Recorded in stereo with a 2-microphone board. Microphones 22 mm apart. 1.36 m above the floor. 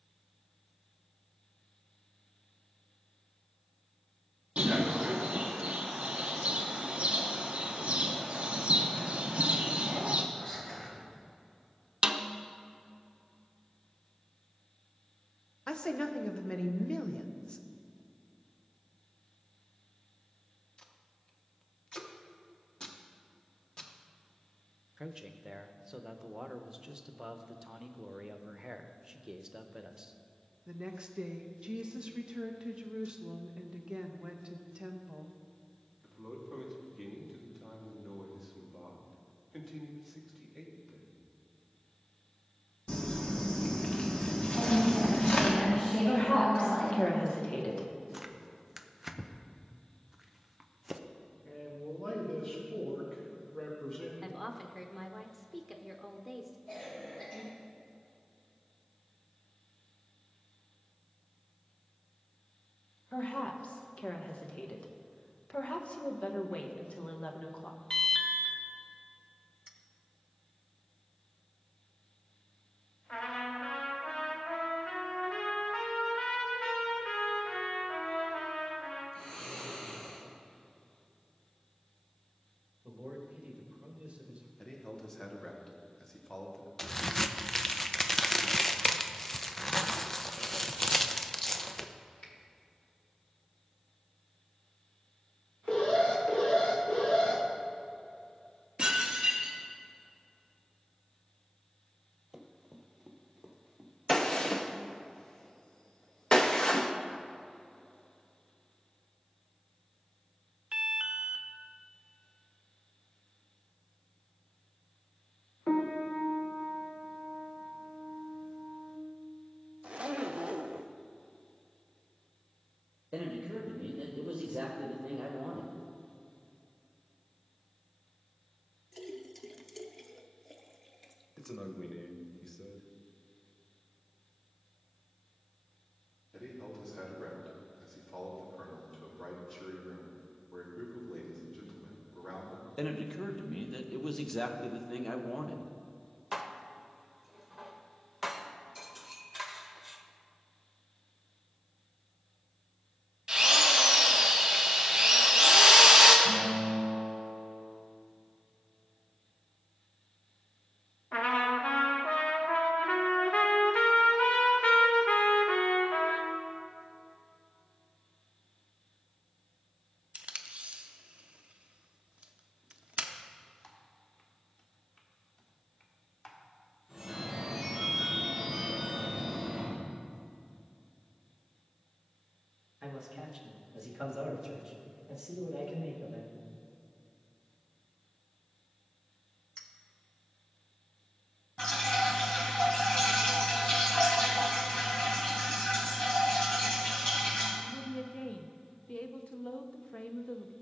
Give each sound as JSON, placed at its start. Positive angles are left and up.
{"t": 4.6, "sound": "a bird", "side_deg": -70, "distance_m": 1.0}
{"t": 10.3, "sound": "whispering", "side_deg": 40, "distance_m": 3.5}
{"t": 12.0, "sound": "a snare drum", "side_deg": -45, "distance_m": 0.7}
{"t": 15.7, "sound": "a woman speaking", "side_deg": 40, "distance_m": 0.8}
{"t": 20.8, "sound": "tape being pulled", "side_deg": 40, "distance_m": 0.9}
{"t": 25.0, "sound": "a man speaking", "side_deg": -25, "distance_m": 0.7}
{"t": 30.7, "sound": "a woman speaking", "side_deg": -45, "distance_m": 1.0}
{"t": 36.0, "sound": "a man speaking", "side_deg": 0, "distance_m": 1.9}
{"t": 42.9, "sound": "crumpling", "side_deg": 55, "distance_m": 1.3}
{"t": 44.5, "sound": "a woman speaking", "side_deg": 50, "distance_m": 3.0}
{"t": 46.1, "sound": "a woman speaking", "side_deg": 70, "distance_m": 1.7}
{"t": 48.1, "sound": "tearing paper", "side_deg": -10, "distance_m": 0.7}
{"t": 51.5, "sound": "a man speaking", "side_deg": 25, "distance_m": 2.0}
{"t": 54.2, "sound": "a woman speaking", "side_deg": 0, "distance_m": 0.7}
{"t": 56.7, "sound": "a cough", "side_deg": 35, "distance_m": 4.5}
{"t": 63.1, "sound": "a woman speaking", "side_deg": 85, "distance_m": 1.2}
{"t": 67.9, "sound": "an alarm", "side_deg": 30, "distance_m": 0.9}
{"t": 69.7, "sound": "a clink", "side_deg": -30, "distance_m": 0.8}
{"t": 73.1, "sound": "a trumpet", "side_deg": 50, "distance_m": 3.0}
{"t": 79.2, "sound": "snoring", "side_deg": 75, "distance_m": 4.0}
{"t": 82.8, "sound": "a man speaking", "side_deg": -70, "distance_m": 1.8}
{"t": 84.6, "sound": "a man speaking", "side_deg": 25, "distance_m": 1.5}
{"t": 86.8, "sound": "a crack", "side_deg": 15, "distance_m": 0.6}
{"t": 92.2, "sound": "a finger snap", "side_deg": 45, "distance_m": 1.6}
{"t": 95.7, "sound": "an alarm", "side_deg": 50, "distance_m": 1.9}
{"t": 98.8, "sound": "dishes clattering", "side_deg": -40, "distance_m": 2.0}
{"t": 102.3, "sound": "running footsteps", "side_deg": -20, "distance_m": 1.4}
{"t": 104.1, "sound": "a gunshot", "side_deg": 40, "distance_m": 0.8}
{"t": 110.7, "sound": "an alarm", "side_deg": -40, "distance_m": 0.6}
{"t": 115.7, "sound": "a piano", "side_deg": 45, "distance_m": 1.1}
{"t": 119.8, "sound": "a zipper", "side_deg": -65, "distance_m": 0.5}
{"t": 123.1, "sound": "a man speaking", "side_deg": -80, "distance_m": 1.2}
{"t": 128.9, "sound": "a splash", "side_deg": 10, "distance_m": 0.7}
{"t": 131.4, "sound": "a man speaking", "side_deg": 20, "distance_m": 1.1}
{"t": 136.3, "sound": "a man speaking", "side_deg": 20, "distance_m": 3.0}
{"t": 142.8, "sound": "a man speaking", "side_deg": 20, "distance_m": 1.0}
{"t": 146.3, "sound": "dishes clattering", "side_deg": -5, "distance_m": 0.8}
{"t": 153.3, "sound": "a drill", "side_deg": -30, "distance_m": 2.0}
{"t": 156.2, "sound": "a guitar", "side_deg": 60, "distance_m": 3.0}
{"t": 161.1, "sound": "a trumpet", "side_deg": 80, "distance_m": 1.1}
{"t": 170.2, "sound": "tape being pulled", "side_deg": -70, "distance_m": 0.6}
{"t": 173.6, "sound": "typing on a keyboard", "side_deg": 45, "distance_m": 1.5}
{"t": 176.9, "sound": "a phone ringing", "side_deg": -20, "distance_m": 2.5}
{"t": 182.8, "sound": "a man speaking", "side_deg": -20, "distance_m": 2.0}
{"t": 189.6, "sound": "a clink", "side_deg": 45, "distance_m": 0.9}
{"t": 191.6, "sound": "dripping", "side_deg": 45, "distance_m": 4.0}
{"t": 197.6, "sound": "a woman speaking", "side_deg": 60, "distance_m": 0.8}